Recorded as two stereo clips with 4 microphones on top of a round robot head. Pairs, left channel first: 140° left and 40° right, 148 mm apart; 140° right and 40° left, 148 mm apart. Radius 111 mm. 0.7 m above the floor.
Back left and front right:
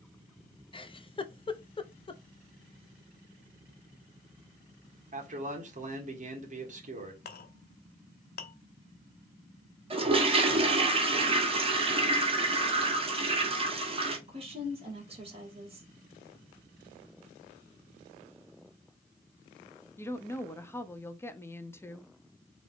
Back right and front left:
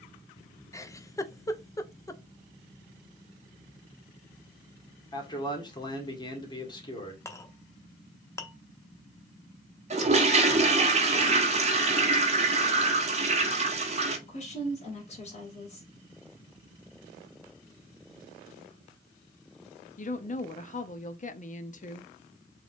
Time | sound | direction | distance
0.7 | a giggle | 165° left | 0.7 m
5.1 | a man speaking | 75° right | 1.8 m
7.2 | a clink | 150° left | 0.9 m
9.9 | a toilet flushing | 5° left | 1.4 m
14.3 | a woman speaking | 95° right | 2 m
20.0 | a woman speaking | 150° right | 0.9 m